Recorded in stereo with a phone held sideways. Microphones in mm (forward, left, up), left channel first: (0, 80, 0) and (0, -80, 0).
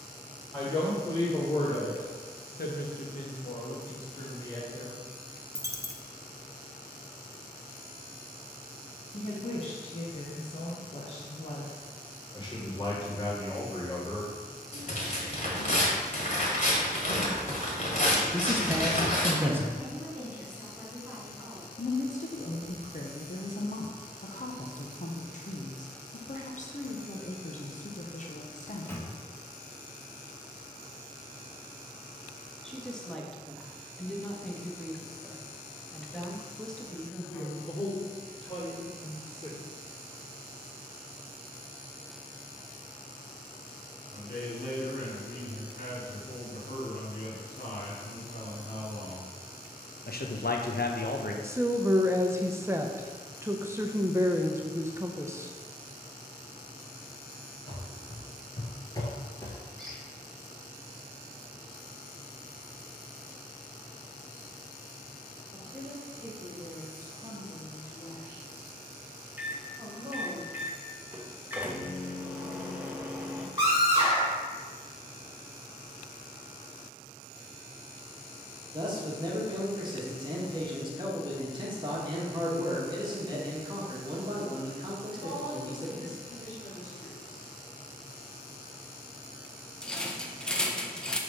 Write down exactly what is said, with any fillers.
I don't believe a word of it, said Mister Dinsmore, looking sternly at her. He had wished he had been his own flesh and blood. I shouldn't like to have any older younger. This is bad and present. In the midst of the open prairie, there was a motte, a cobweb of twenty trees, of perhaps three or four acres in superficial extent. She disliked that, and did not think to breathe with her, and that was to be her home. The whole time and sick. A day later, and a green cabs were told to her on the other side, no telling how long. I should have liked to have the Aldrich. Silver, as he sat, took certain bearings with his compass. Thus, with never-failing persistence and patience, coupled with intense thought and hard work, Edison met and conquered one by one the complex difficulties that his condition of the streets.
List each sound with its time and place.
0.5 s a woman speaking: 25° left (ahead or behind), 2.5 m; by 4.9 s 20° left (ahead or behind), 3 m
5.5 s a dropped coin: 20° right (ahead or behind), 0.5 m
9.1 s a woman speaking: 35° left (ahead or behind), 1.0 m
12.3 s a man speaking: 30° left (ahead or behind), 2.5 m
14.7 s tearing paper: 50° left (ahead or behind), 1.9 m
18.3 s a man speaking: 15° right (ahead or behind), 1.1 m
19.8 s a woman speaking: 15° right (ahead or behind), 2 m
21.8 s a woman speaking: 50° left (ahead or behind), 0.8 m
28.7 s a microwave: 15° left (ahead or behind), 1.2 m
32.6 s a woman speaking: 5° left (ahead or behind), 1.4 m
37.3 s a man speaking: 40° left (ahead or behind), 3 m
44.1 s a man speaking: 75° left (ahead or behind), 2.5 m
50.1 s a man speaking: 75° left (ahead or behind), 0.8 m
51.4 s a woman speaking: 15° right (ahead or behind), 0.7 m
57.7 s running footsteps: 35° left (ahead or behind), 1.6 m; by 59.6 s 15° left (ahead or behind), 1.9 m
59.8 s a squeak: centre (ahead or behind), 3 m
65.5 s a woman speaking: 25° right (ahead or behind), 2.5 m
69.4 s a microwave: 10° right (ahead or behind), 1.0 m
73.6 s a scream: 20° right (ahead or behind), 1.9 m
78.7 s a man speaking: 30° right (ahead or behind), 1.8 m
85.0 s a woman speaking: 20° left (ahead or behind), 3 m
89.8 s a rattle: 5° left (ahead or behind), 0.7 m